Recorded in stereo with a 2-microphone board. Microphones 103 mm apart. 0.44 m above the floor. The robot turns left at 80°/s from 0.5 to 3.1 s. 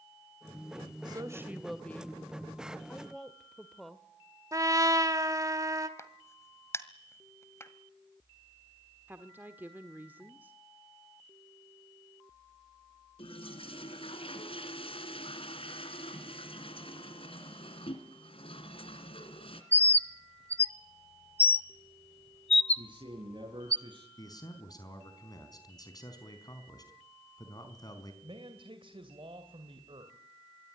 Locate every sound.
1.1 s a woman speaking: 130° right, 1.8 m; by 2.8 s 95° left, 1.8 m
2.9 s a woman speaking: 15° left (ahead or behind), 1.2 m; by 4.1 s centre (ahead or behind), 1.2 m
4.5 s a trumpet: 30° right (ahead or behind), 1.8 m
6.0 s a crack: 25° left (ahead or behind), 1.7 m
9.1 s a woman speaking: 20° right (ahead or behind), 1.4 m
13.2 s a toilet flushing: 60° left (ahead or behind), 2.5 m
19.7 s a bird: 75° left (ahead or behind), 0.7 m
22.8 s a man speaking: 50° right (ahead or behind), 7 m
24.2 s a man speaking: 40° left (ahead or behind), 4.5 m
28.2 s a man speaking: 55° right (ahead or behind), 2.5 m